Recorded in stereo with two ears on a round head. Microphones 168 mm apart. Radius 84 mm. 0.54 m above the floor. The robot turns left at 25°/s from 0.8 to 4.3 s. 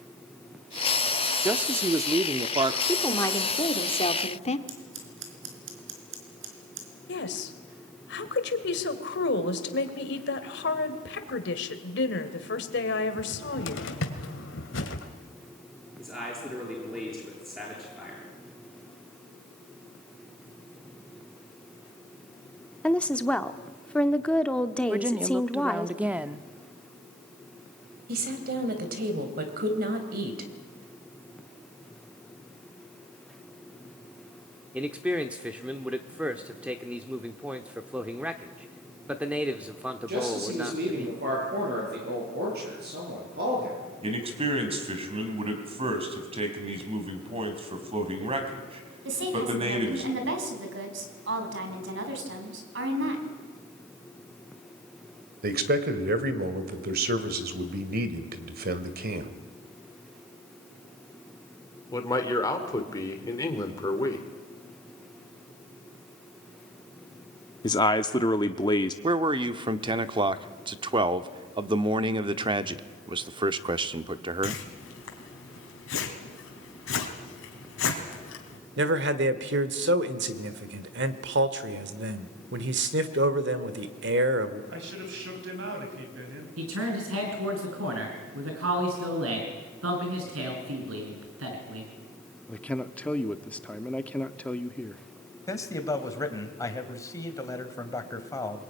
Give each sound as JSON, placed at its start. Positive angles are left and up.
{"t": 1.4, "sound": "a man speaking", "azimuth_deg": -10, "distance_m": 0.7}
{"t": 2.9, "sound": "a woman speaking", "azimuth_deg": 165, "distance_m": 1.3}
{"t": 4.7, "sound": "scissors", "side_deg": -70, "distance_m": 4.0}
{"t": 7.1, "sound": "a woman speaking", "side_deg": 60, "distance_m": 2.5}
{"t": 13.2, "sound": "a cupboard door", "side_deg": 75, "distance_m": 2.5}
{"t": 16.0, "sound": "a man speaking", "side_deg": -10, "distance_m": 7.5}
{"t": 22.8, "sound": "a woman speaking", "side_deg": 5, "distance_m": 0.9}
{"t": 24.9, "sound": "a woman speaking", "side_deg": -5, "distance_m": 0.6}
{"t": 28.1, "sound": "a woman speaking", "side_deg": -50, "distance_m": 3.0}
{"t": 34.7, "sound": "a man speaking", "side_deg": -5, "distance_m": 0.9}
{"t": 40.1, "sound": "a man speaking", "side_deg": -55, "distance_m": 10.0}
{"t": 44.0, "sound": "a man speaking", "side_deg": -30, "distance_m": 3.5}
{"t": 49.0, "sound": "a woman speaking", "side_deg": -70, "distance_m": 4.5}
{"t": 55.4, "sound": "a man speaking", "side_deg": -55, "distance_m": 2.0}
{"t": 61.9, "sound": "a man speaking", "side_deg": 20, "distance_m": 1.9}
{"t": 67.6, "sound": "a man speaking", "side_deg": 25, "distance_m": 0.7}
{"t": 69.0, "sound": "a man speaking", "side_deg": -25, "distance_m": 0.9}
{"t": 74.4, "sound": "a whoosh", "side_deg": 80, "distance_m": 3.5}
{"t": 78.8, "sound": "a man speaking", "side_deg": -65, "distance_m": 1.5}
{"t": 84.7, "sound": "a man speaking", "side_deg": -70, "distance_m": 4.5}
{"t": 86.6, "sound": "a man speaking", "side_deg": -85, "distance_m": 5.5}
{"t": 92.5, "sound": "a man speaking", "side_deg": 5, "distance_m": 0.8}
{"t": 95.5, "sound": "a man speaking", "side_deg": 20, "distance_m": 2.5}